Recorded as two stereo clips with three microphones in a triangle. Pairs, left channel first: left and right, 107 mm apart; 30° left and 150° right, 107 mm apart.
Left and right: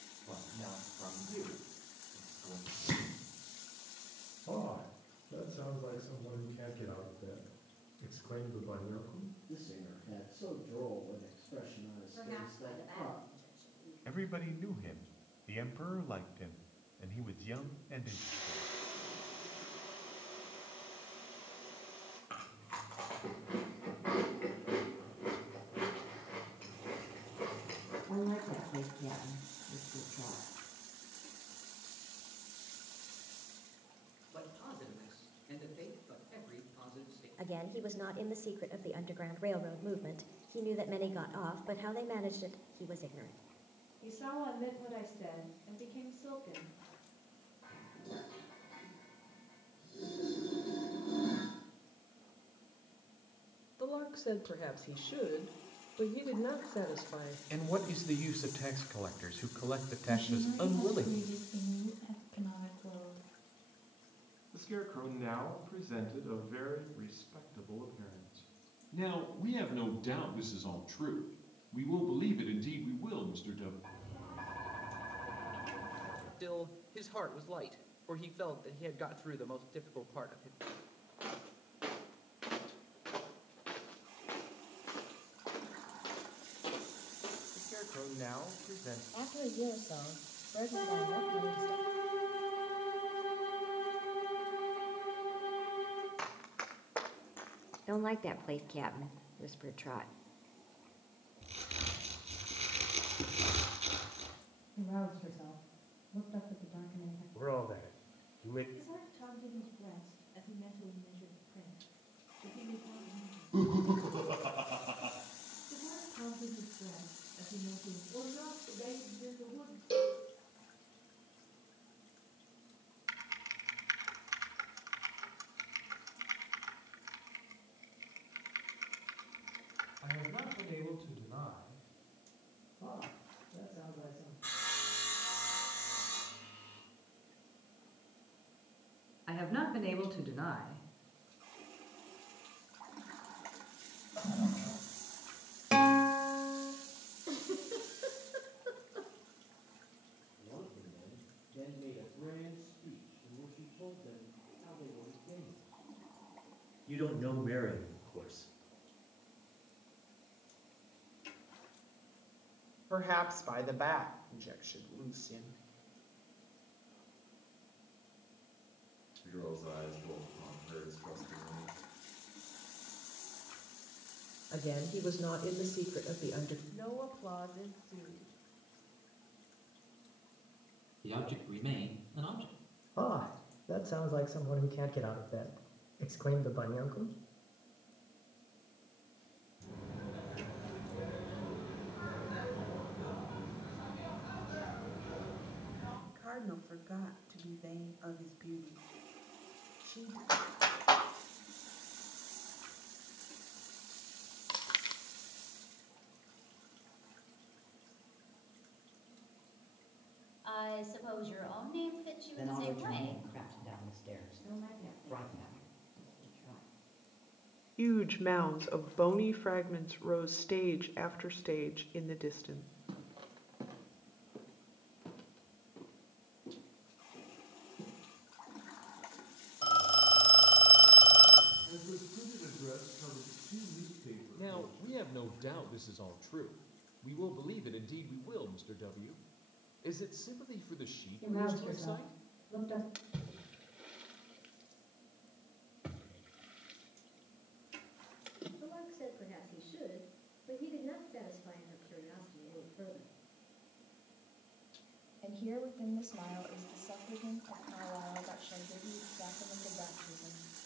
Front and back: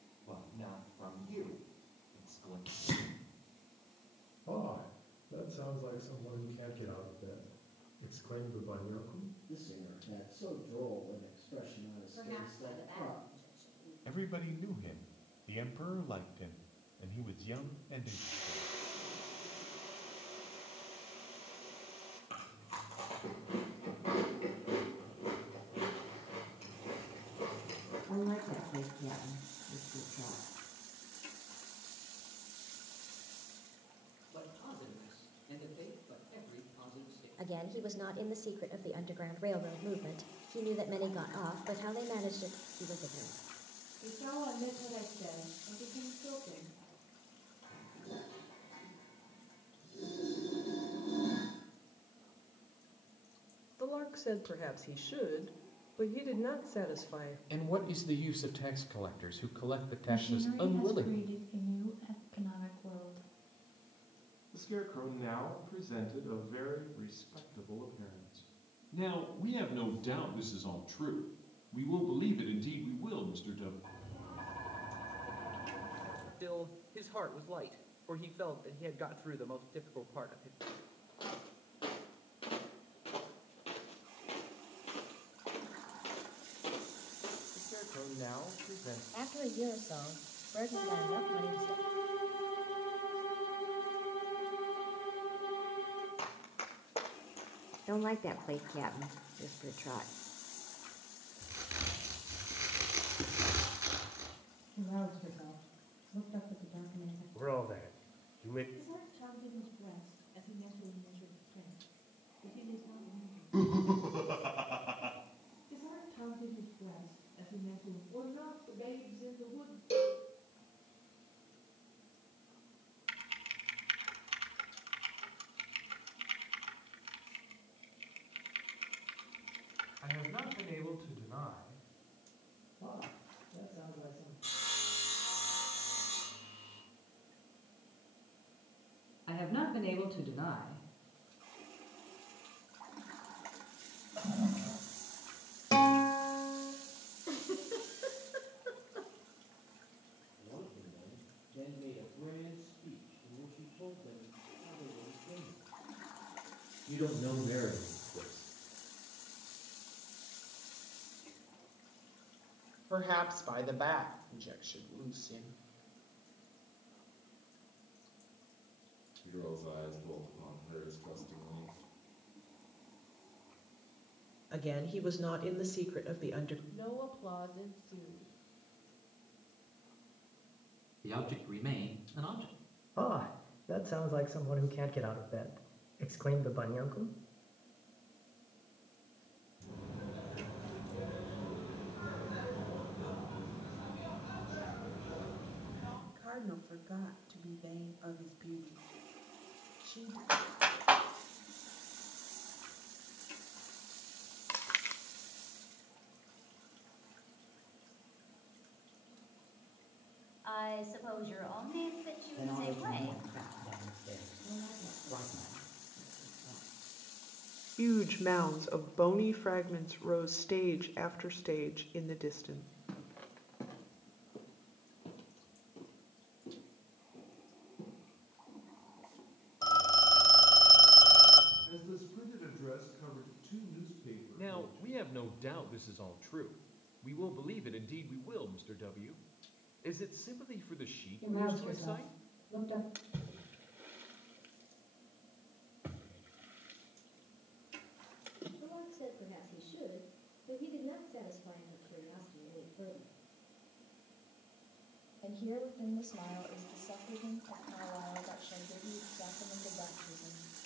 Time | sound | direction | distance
0.2 | a man speaking | 35° left | 9.5 m
2.7 | a whoosh | 40° left | 7 m
4.5 | a man speaking | 50° left | 6.5 m
9.5 | a man speaking | 40° left | 7.5 m
12.1 | a woman speaking | 40° left | 8 m
14.1 | a man speaking | 20° left | 1.4 m
18.1 | frying | 50° left | 3.5 m
22.3 | chewing | 15° left | 6.5 m
28.1 | a woman speaking | 40° left | 3 m
34.3 | a man speaking | 5° left | 6.5 m
37.4 | a woman speaking | 140° right | 1.1 m
44.0 | a woman speaking | 25° left | 7 m
47.6 | dishes clattering | 40° left | 9.5 m
53.8 | a woman speaking | 75° left | 1.2 m
57.5 | a man speaking | 15° left | 1.5 m
60.1 | a woman speaking | 60° left | 1.9 m
64.5 | a man speaking | 15° right | 4 m
68.9 | a man speaking | 50° left | 3.5 m
73.8 | tapping | 15° left | 9.5 m
76.4 | a man speaking | 170° left | 1.1 m
80.6 | footsteps | 20° right | 4 m
87.5 | a man speaking | 20° left | 1.5 m
89.1 | a woman speaking | 110° left | 1.6 m
90.7 | a violin | 20° left | 4.5 m
96.2 | running footsteps | 5° left | 2 m
97.9 | a woman speaking | 25° left | 0.8 m
101.4 | a crack | 85° right | 3.5 m
104.8 | a woman speaking | 30° left | 2.5 m
107.3 | a man speaking | 85° left | 1.0 m
108.8 | a woman speaking | 30° left | 7.5 m
113.5 | laughter | 60° right | 3 m
115.7 | a woman speaking | 10° left | 4.5 m
118.1 | a woman speaking | 40° left | 7.5 m
119.9 | a cowbell | 50° left | 3 m
123.1 | typing on a keyboard | 145° right | 1.2 m
130.0 | a man speaking | 80° right | 3.5 m
132.8 | a man speaking | 35° left | 7 m
134.4 | sawing | 20° left | 4.5 m
139.3 | a man speaking | straight ahead | 3.5 m
144.2 | a toilet flushing | 145° left | 1.9 m
145.7 | a guitar | 10° right | 2 m
147.3 | a giggle | 35° right | 2.0 m
150.4 | a man speaking | 40° left | 7 m
156.9 | a man speaking | straight ahead | 5 m
162.9 | a woman speaking | 140° right | 1.7 m
169.2 | a man speaking | 30° left | 5 m
174.5 | a woman speaking | 120° left | 1.4 m
176.7 | a woman speaking | 35° left | 1.5 m
181.0 | a man speaking | 80° right | 3 m
183.0 | a man speaking | 100° left | 1.5 m
189.6 | laughter | 50° left | 7.5 m
196.1 | a woman speaking | 150° right | 2.0 m
200.3 | a clap | 135° left | 1.4 m
204.5 | chewing | 90° left | 0.6 m
210.4 | a woman speaking | 100° left | 3 m
212.4 | a man speaking | 5° left | 7 m
214.4 | a woman speaking | 10° left | 9 m
217.8 | a woman speaking | 50° left | 0.8 m
222.9 | footsteps | 50° right | 2.5 m
229.6 | a phone ringing | 75° left | 0.8 m
231.7 | a man speaking | 40° left | 3 m
234.3 | a man speaking | 95° left | 1.0 m
241.2 | a woman speaking | 45° left | 6.5 m
242.9 | a splash | 150° right | 1.2 m
248.6 | a woman speaking | 10° left | 5 m
255.2 | a woman speaking | 10° right | 2 m